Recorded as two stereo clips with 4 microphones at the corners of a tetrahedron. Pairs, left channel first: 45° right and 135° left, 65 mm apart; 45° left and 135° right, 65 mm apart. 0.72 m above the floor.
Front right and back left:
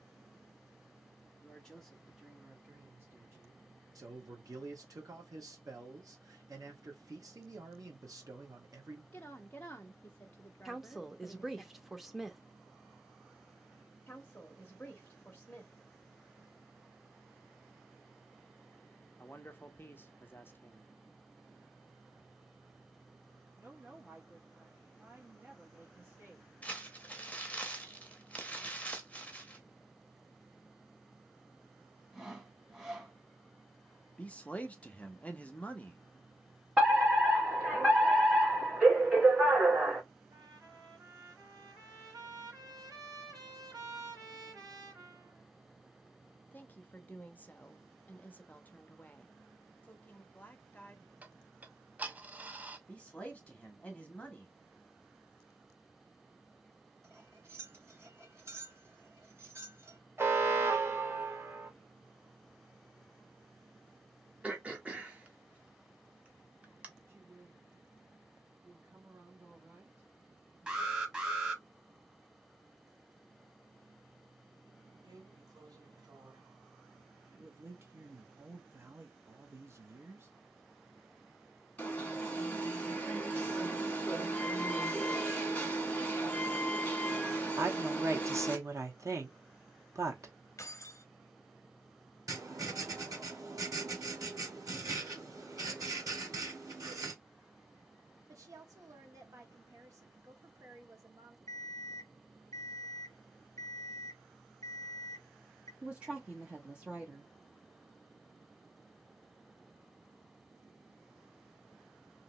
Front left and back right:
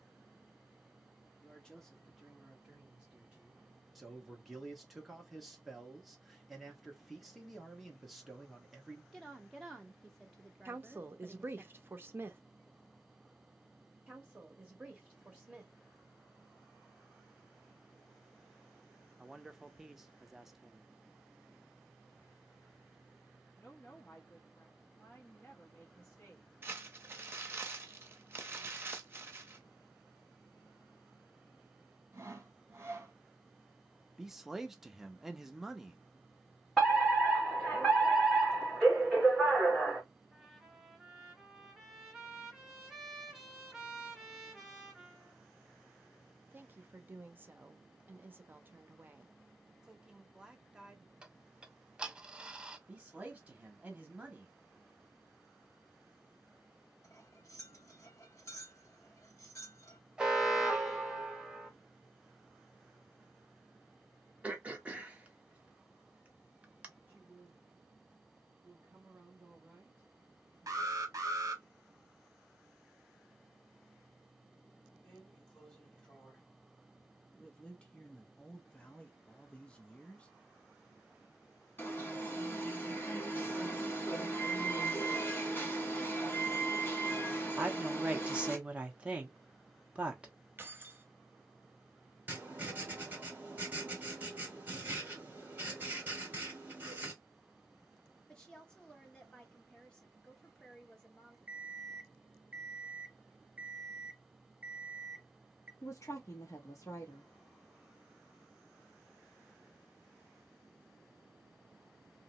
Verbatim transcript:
Lord Joseph, the dreamer of dreams, dear Jude. So Vergilius took off his spells, and after feasting the army and bestowing on every... Get on, get on, he said to the driver. Council is briefed for Smith. Council is briefed for Smith. A wonderful peace was asked him. No, no, my good friend. I never make mistakes. Be slaves to him and his money. Thank you for doing so, and Isabel turned away. So King Black died. Be slaves to him and his money. Lived here in the old valley all these years? I've no right to say what I think, but... But she also learned that by comparison, Gopher Prairie was a model... He was tracking the headless rider.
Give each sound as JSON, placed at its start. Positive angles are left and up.
{"t": 1.4, "sound": "a man speaking", "azimuth_deg": -5, "distance_m": 0.9}
{"t": 4.0, "sound": "a man speaking", "azimuth_deg": 135, "distance_m": 1.2}
{"t": 9.1, "sound": "a woman speaking", "azimuth_deg": -45, "distance_m": 0.6}
{"t": 10.7, "sound": "a woman speaking", "azimuth_deg": -140, "distance_m": 0.6}
{"t": 14.1, "sound": "a woman speaking", "azimuth_deg": -80, "distance_m": 0.9}
{"t": 19.2, "sound": "a man speaking", "azimuth_deg": -55, "distance_m": 0.6}
{"t": 23.6, "sound": "a woman speaking", "azimuth_deg": 105, "distance_m": 1.2}
{"t": 26.6, "sound": "crumpling", "azimuth_deg": -100, "distance_m": 0.7}
{"t": 32.1, "sound": "sawing", "azimuth_deg": -150, "distance_m": 1.2}
{"t": 34.2, "sound": "a man speaking", "azimuth_deg": -60, "distance_m": 0.6}
{"t": 36.8, "sound": "a fire alarm", "azimuth_deg": 125, "distance_m": 1.9}
{"t": 40.3, "sound": "a trumpet", "azimuth_deg": 140, "distance_m": 1.9}
{"t": 46.5, "sound": "a woman speaking", "azimuth_deg": -95, "distance_m": 0.6}
{"t": 49.8, "sound": "a woman speaking", "azimuth_deg": -70, "distance_m": 0.8}
{"t": 51.2, "sound": "ticking", "azimuth_deg": 165, "distance_m": 0.5}
{"t": 52.9, "sound": "a man speaking", "azimuth_deg": -90, "distance_m": 1.1}
{"t": 57.0, "sound": "cutlery clinking", "azimuth_deg": 90, "distance_m": 1.5}
{"t": 60.2, "sound": "an alarm", "azimuth_deg": 155, "distance_m": 0.8}
{"t": 64.4, "sound": "throat clearing", "azimuth_deg": 180, "distance_m": 0.8}
{"t": 67.1, "sound": "a woman speaking", "azimuth_deg": 175, "distance_m": 1.3}
{"t": 70.7, "sound": "an alarm", "azimuth_deg": -150, "distance_m": 1.0}
{"t": 75.0, "sound": "a drawer", "azimuth_deg": 120, "distance_m": 2.0}
{"t": 77.3, "sound": "a man speaking", "azimuth_deg": 115, "distance_m": 0.6}
{"t": 81.8, "sound": "an alarm", "azimuth_deg": 10, "distance_m": 1.2}
{"t": 87.6, "sound": "a woman speaking", "azimuth_deg": 160, "distance_m": 0.9}
{"t": 90.6, "sound": "keys jangling", "azimuth_deg": -75, "distance_m": 0.6}
{"t": 92.3, "sound": "writing", "azimuth_deg": 165, "distance_m": 1.6}
{"t": 98.3, "sound": "a woman speaking", "azimuth_deg": 120, "distance_m": 1.2}
{"t": 101.5, "sound": "an alarm clock", "azimuth_deg": -65, "distance_m": 0.7}
{"t": 105.8, "sound": "a woman speaking", "azimuth_deg": 70, "distance_m": 0.7}